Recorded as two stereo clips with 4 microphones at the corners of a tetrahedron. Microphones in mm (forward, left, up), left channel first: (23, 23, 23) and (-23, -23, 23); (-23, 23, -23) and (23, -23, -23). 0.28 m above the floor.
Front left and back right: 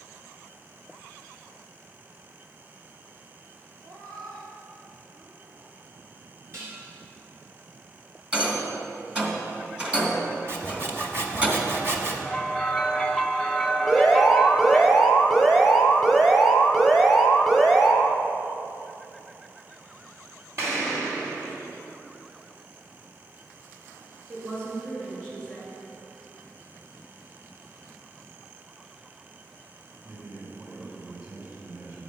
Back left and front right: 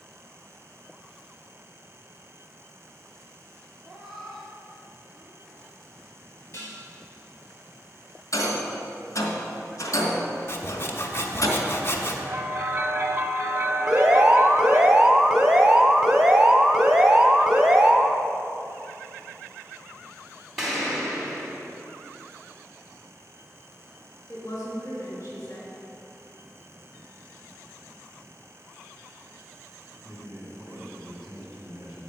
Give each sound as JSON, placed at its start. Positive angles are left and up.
{"t": 3.8, "sound": "a cat meowing", "azimuth_deg": -135, "distance_m": 1.9}
{"t": 6.5, "sound": "dishes clattering", "azimuth_deg": 180, "distance_m": 3.5}
{"t": 8.3, "sound": "a rattle", "azimuth_deg": 155, "distance_m": 1.6}
{"t": 10.5, "sound": "sawing", "azimuth_deg": 180, "distance_m": 1.2}
{"t": 12.2, "sound": "a bell", "azimuth_deg": -45, "distance_m": 0.6}
{"t": 13.9, "sound": "an alarm", "azimuth_deg": -60, "distance_m": 1.3}
{"t": 20.6, "sound": "an explosion", "azimuth_deg": -130, "distance_m": 2.5}
{"t": 24.3, "sound": "a woman speaking", "azimuth_deg": 175, "distance_m": 3.5}
{"t": 30.0, "sound": "a man speaking", "azimuth_deg": -125, "distance_m": 1.9}